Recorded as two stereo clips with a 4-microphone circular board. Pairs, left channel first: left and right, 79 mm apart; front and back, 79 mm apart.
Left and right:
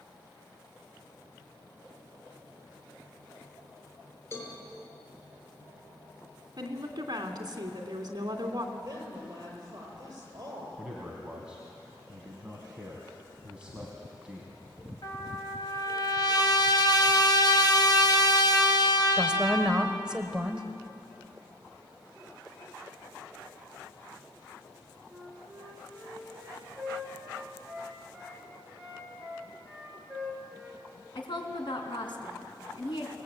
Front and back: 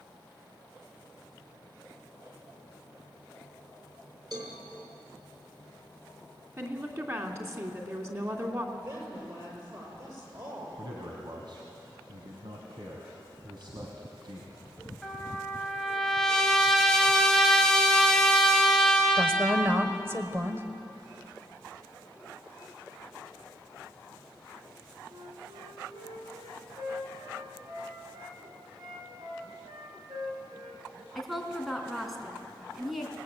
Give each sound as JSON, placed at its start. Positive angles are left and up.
{"t": 4.3, "sound": "a cowbell", "azimuth_deg": 145, "distance_m": 4.0}
{"t": 6.6, "sound": "a woman speaking", "azimuth_deg": -125, "distance_m": 3.0}
{"t": 8.8, "sound": "a woman speaking", "azimuth_deg": -140, "distance_m": 8.0}
{"t": 10.8, "sound": "a man speaking", "azimuth_deg": -170, "distance_m": 3.0}
{"t": 15.0, "sound": "a trumpet", "azimuth_deg": 85, "distance_m": 1.8}
{"t": 19.2, "sound": "a woman speaking", "azimuth_deg": -160, "distance_m": 1.3}
{"t": 25.1, "sound": "a flute", "azimuth_deg": -165, "distance_m": 4.0}
{"t": 31.1, "sound": "a woman speaking", "azimuth_deg": 90, "distance_m": 3.5}